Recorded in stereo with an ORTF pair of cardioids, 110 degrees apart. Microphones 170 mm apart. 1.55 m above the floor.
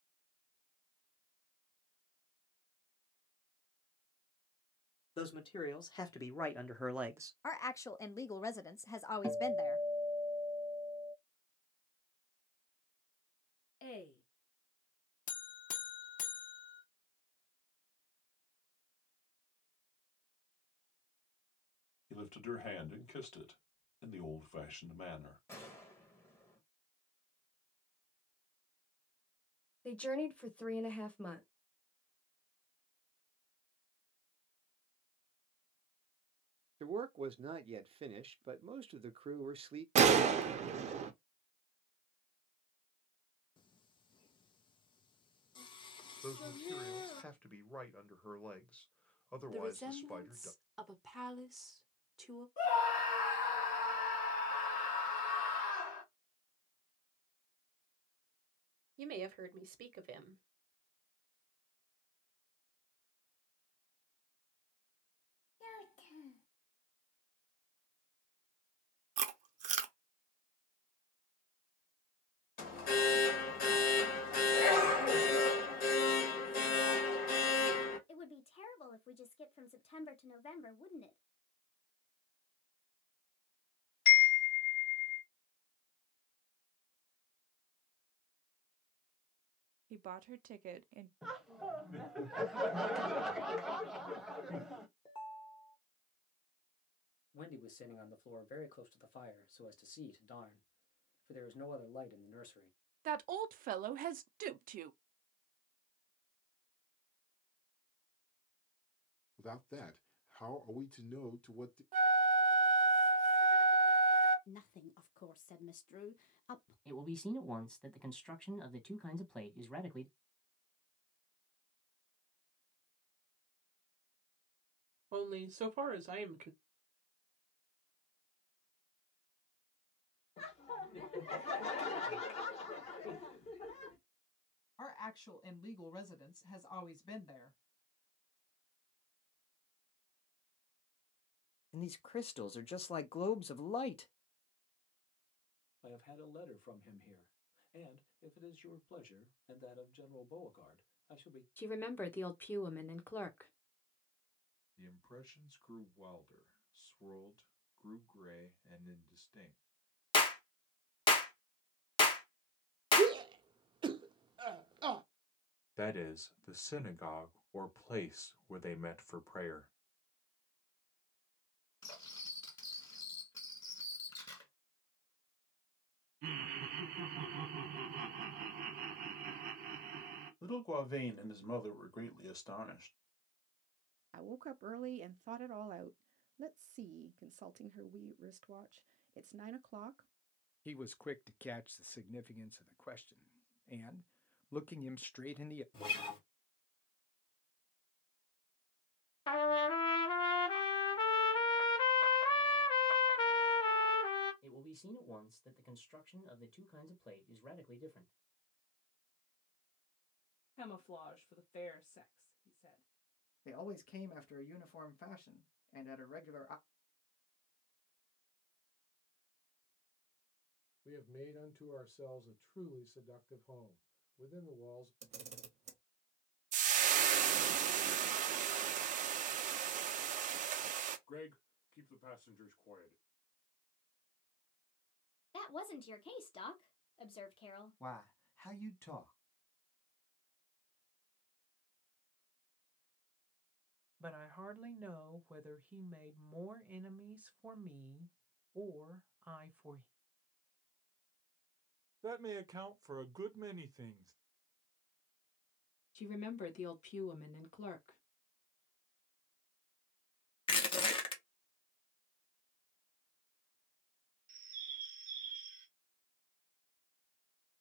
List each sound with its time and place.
5.2 s a man speaking: 35° left, 1.4 m; by 7.3 s 25° right, 0.6 m
7.4 s a woman speaking: 20° left, 0.5 m
9.2 s a guitar: 5° left, 1.2 m
13.8 s a woman speaking: 65° left, 1.1 m
15.3 s a buzzer: 60° left, 0.6 m
22.1 s a man speaking: 50° left, 1.6 m
25.5 s a gunshot: 15° left, 1.2 m
29.9 s a woman speaking: 10° left, 1.1 m
36.8 s a man speaking: 35° right, 0.6 m
40.0 s a gunshot: 45° right, 0.7 m
43.6 s singing: 30° left, 0.5 m
46.2 s a man speaking: 10° left, 1.0 m
49.5 s a woman speaking: straight ahead, 0.8 m
52.6 s a scream: 60° left, 1.4 m
59.0 s a woman speaking: 65° right, 0.9 m
65.6 s a child speaking: 50° left, 1.2 m
69.2 s chewing: 50° right, 0.7 m
72.6 s an alarm: 65° left, 1.6 m
78.1 s a woman speaking: 40° left, 1.1 m
84.0 s a chime: 70° left, 1.5 m
89.9 s a woman speaking: 60° right, 0.6 m
91.2 s laughter: straight ahead, 1.0 m
95.0 s a ringtone: 30° left, 1.5 m
97.3 s a man speaking: 60° left, 1.3 m
103.0 s a woman speaking: 65° right, 0.6 m
109.4 s a man speaking: 10° left, 0.8 m
111.9 s a flute: 60° right, 0.8 m
114.5 s a woman speaking: 55° left, 0.8 m
116.8 s a man speaking: 5° left, 1.2 m
125.1 s a woman speaking: 50° right, 0.8 m
130.4 s laughter: 40° left, 1.5 m
134.8 s a woman speaking: 25° left, 1.9 m
141.7 s a man speaking: 40° left, 0.8 m
145.8 s a man speaking: 60° left, 1.4 m
151.6 s a woman speaking: 10° left, 0.9 m
154.8 s a man speaking: 25° left, 1.7 m
160.1 s a clap: 30° left, 1.1 m
163.0 s a shout: 30° right, 0.6 m
165.8 s a man speaking: 20° left, 1.1 m
171.8 s cutlery clinking: 20° left, 1.9 m
176.2 s laughter: 70° right, 1.0 m
180.4 s a man speaking: 25° left, 1.4 m
184.1 s a woman speaking: 50° right, 0.6 m
190.7 s a man speaking: 10° left, 0.5 m
195.7 s a guitar: 30° left, 1.4 m
199.3 s a trumpet: 30° left, 0.8 m
204.4 s a man speaking: 25° left, 1.4 m
210.6 s a woman speaking: 50° left, 1.0 m
213.4 s a man speaking: 65° left, 1.2 m
220.8 s a man speaking: 15° left, 1.1 m
225.0 s a camera shutter: 45° right, 0.8 m
226.5 s frying: 60° right, 0.6 m
231.1 s a man speaking: 60° left, 1.3 m
235.3 s a woman speaking: 35° left, 1.1 m
237.8 s a man speaking: 15° left, 1.4 m
244.0 s a woman speaking: 10° right, 0.9 m
252.0 s a man speaking: 25° right, 0.7 m
255.9 s a woman speaking: 55° left, 1.0 m
260.5 s crushing: 35° left, 1.0 m
264.3 s a bird: 60° right, 0.7 m